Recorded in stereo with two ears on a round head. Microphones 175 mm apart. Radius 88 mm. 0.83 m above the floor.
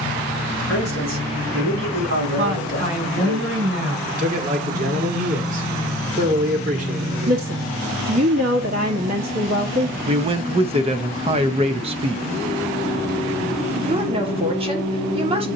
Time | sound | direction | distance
0.7 | a man speaking | 55° right (ahead or behind) | 6 m
2.4 | a woman speaking | 65° right (ahead or behind) | 4 m
4.1 | a man speaking | 45° right (ahead or behind) | 1.9 m
7.3 | a woman speaking | 50° right (ahead or behind) | 1.1 m
10.1 | a man speaking | 30° right (ahead or behind) | 0.6 m
13.9 | a woman speaking | 30° right (ahead or behind) | 1.6 m